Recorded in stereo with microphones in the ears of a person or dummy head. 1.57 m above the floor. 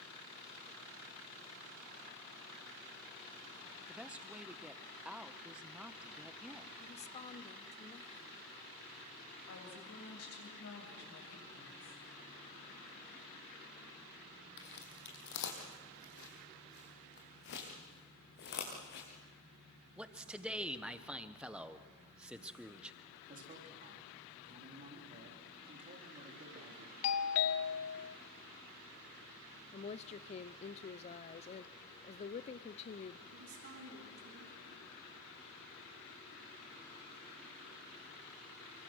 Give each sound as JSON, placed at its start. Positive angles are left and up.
{"t": 3.9, "sound": "a woman speaking", "side_deg": -5, "distance_m": 0.8}
{"t": 6.8, "sound": "a woman speaking", "side_deg": 30, "distance_m": 0.9}
{"t": 9.5, "sound": "a woman speaking", "side_deg": 85, "distance_m": 7.0}
{"t": 14.6, "sound": "footsteps", "side_deg": 60, "distance_m": 3.5}
{"t": 20.0, "sound": "a man speaking", "side_deg": -5, "distance_m": 1.1}
{"t": 23.3, "sound": "a man speaking", "side_deg": -40, "distance_m": 4.0}
{"t": 27.0, "sound": "a doorbell", "side_deg": 75, "distance_m": 0.6}
{"t": 29.7, "sound": "a woman speaking", "side_deg": 35, "distance_m": 0.6}
{"t": 33.3, "sound": "a woman speaking", "side_deg": -65, "distance_m": 3.0}